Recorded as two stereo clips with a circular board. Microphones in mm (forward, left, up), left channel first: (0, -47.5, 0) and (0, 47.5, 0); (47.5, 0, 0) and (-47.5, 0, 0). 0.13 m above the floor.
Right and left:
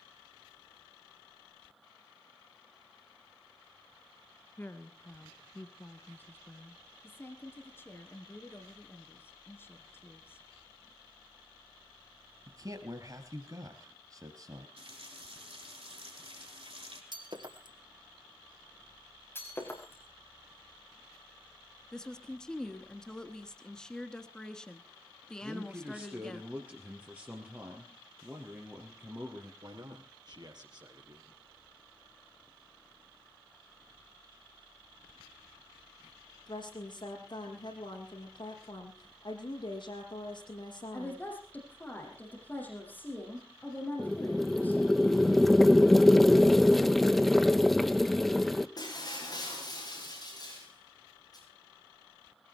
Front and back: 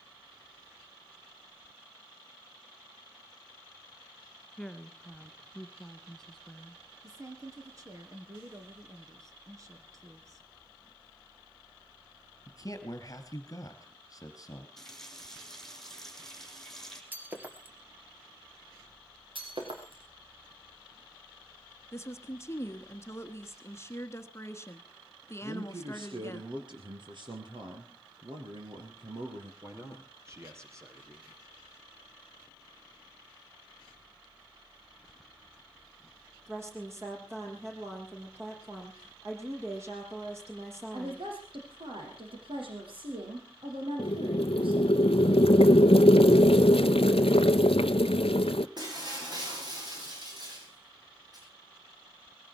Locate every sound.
4.6 s a woman speaking: 70° right, 1.1 m
7.0 s a woman speaking: 145° right, 2 m
12.5 s a man speaking: 45° left, 2 m
14.8 s a running tap: 85° left, 4 m
17.1 s breaking glass: 115° left, 1.7 m
19.4 s breaking glass: 155° right, 4.5 m
21.9 s a woman speaking: 15° right, 1.2 m
25.4 s a man speaking: 165° left, 3 m
29.6 s a man speaking: 125° left, 4 m
36.5 s a woman speaking: 120° right, 5.5 m
40.9 s a woman speaking: 160° right, 5.5 m
44.0 s boiling: straight ahead, 0.6 m
48.8 s breaking glass: 135° right, 10 m